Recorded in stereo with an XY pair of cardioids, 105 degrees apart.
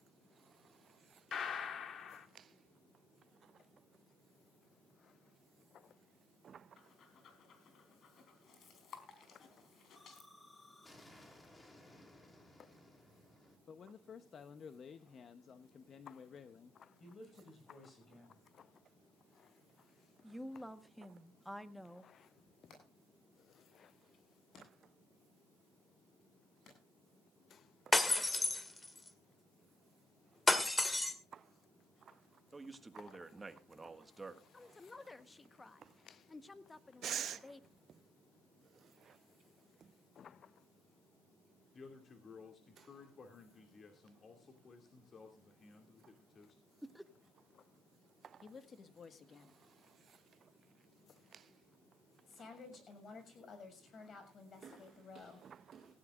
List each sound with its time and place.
1.3 s a gunshot: 50° left, 1.6 m
6.8 s breathing: 55° left, 3.5 m
10.0 s an explosion: 20° left, 3.5 m
13.7 s a man speaking: 45° left, 0.9 m
17.0 s a man speaking: 30° left, 6 m
20.2 s a woman speaking: straight ahead, 1.3 m
22.7 s hammering: 65° left, 8 m
27.9 s breaking glass: 20° left, 2 m
32.5 s a man speaking: 25° right, 1.6 m
34.5 s a woman speaking: 20° left, 1.2 m
37.0 s breathing: 60° right, 0.8 m
41.7 s a man speaking: 40° left, 2.5 m
46.8 s laughter: 5° right, 1.0 m
48.4 s a man speaking: 40° left, 1.6 m
52.3 s a woman speaking: 45° left, 6.5 m
54.6 s footsteps: 50° right, 4.5 m